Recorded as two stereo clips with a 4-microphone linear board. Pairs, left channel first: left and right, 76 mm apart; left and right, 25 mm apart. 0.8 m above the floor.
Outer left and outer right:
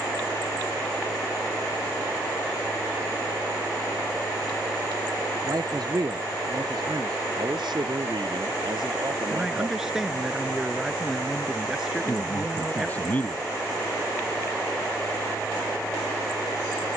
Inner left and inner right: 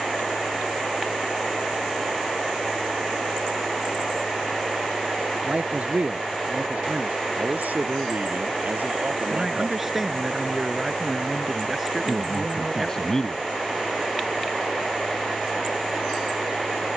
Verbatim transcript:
Life is real. Life is honest. I was sitting reading as the author And I narrated. understand that on your arrival in London yesterday, you are now everywhere. Media.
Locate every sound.
5.4 s a man speaking: 55° right (ahead or behind); by 7.2 s 65° right (ahead or behind)
7.3 s a man speaking: 75° right (ahead or behind)
9.3 s a man speaking: 10° right (ahead or behind)
12.1 s a man speaking: 20° left (ahead or behind)